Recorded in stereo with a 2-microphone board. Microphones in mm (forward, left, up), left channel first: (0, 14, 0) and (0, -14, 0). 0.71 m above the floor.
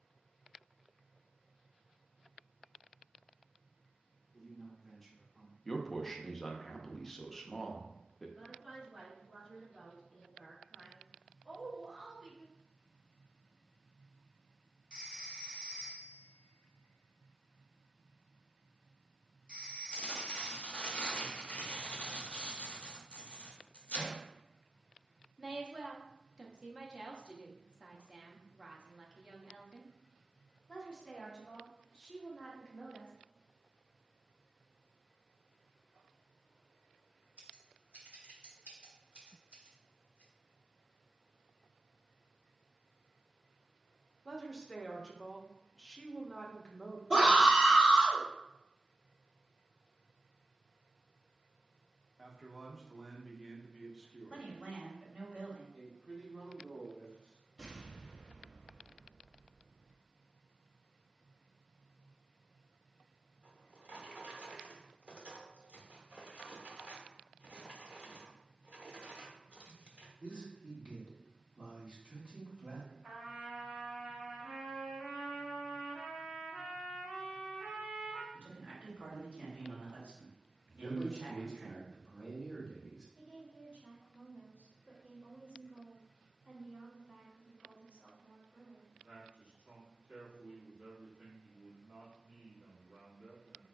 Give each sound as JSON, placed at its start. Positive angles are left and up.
{"t": 4.3, "sound": "a man speaking", "side_deg": 0, "distance_m": 0.7}
{"t": 5.7, "sound": "a man speaking", "side_deg": 10, "distance_m": 0.5}
{"t": 8.4, "sound": "a woman speaking", "side_deg": -20, "distance_m": 1.1}
{"t": 14.9, "sound": "a phone ringing", "side_deg": -30, "distance_m": 1.1}
{"t": 19.9, "sound": "tearing paper", "side_deg": 40, "distance_m": 0.5}
{"t": 23.9, "sound": "hammering", "side_deg": -80, "distance_m": 1.4}
{"t": 25.4, "sound": "a woman speaking", "side_deg": -30, "distance_m": 0.7}
{"t": 30.7, "sound": "a woman speaking", "side_deg": 25, "distance_m": 1.1}
{"t": 37.4, "sound": "scissors", "side_deg": -45, "distance_m": 1.0}
{"t": 44.2, "sound": "a woman speaking", "side_deg": 20, "distance_m": 0.6}
{"t": 47.1, "sound": "a scream", "side_deg": -25, "distance_m": 1.4}
{"t": 52.2, "sound": "a man speaking", "side_deg": 0, "distance_m": 0.7}
{"t": 54.3, "sound": "a woman speaking", "side_deg": -40, "distance_m": 1.4}
{"t": 55.7, "sound": "a man speaking", "side_deg": -25, "distance_m": 0.9}
{"t": 57.6, "sound": "an explosion", "side_deg": -30, "distance_m": 1.2}
{"t": 63.4, "sound": "a drawer", "side_deg": -55, "distance_m": 0.9}
{"t": 70.2, "sound": "a man speaking", "side_deg": -50, "distance_m": 1.7}
{"t": 73.0, "sound": "a trumpet", "side_deg": -40, "distance_m": 1.8}
{"t": 78.3, "sound": "a man speaking", "side_deg": -45, "distance_m": 1.8}
{"t": 80.7, "sound": "a man speaking", "side_deg": 5, "distance_m": 1.2}
{"t": 83.2, "sound": "a woman speaking", "side_deg": -55, "distance_m": 1.9}
{"t": 88.9, "sound": "a man speaking", "side_deg": -55, "distance_m": 1.7}